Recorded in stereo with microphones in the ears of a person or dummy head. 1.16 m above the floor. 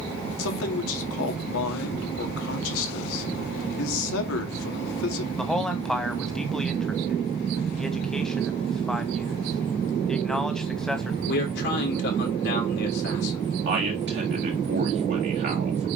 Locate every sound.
0.4 s a man speaking: 80° left, 1.9 m
5.4 s a man speaking: centre (ahead or behind), 1.6 m
11.3 s a man speaking: 65° left (ahead or behind), 4 m
13.7 s a man speaking: 55° right (ahead or behind), 1.5 m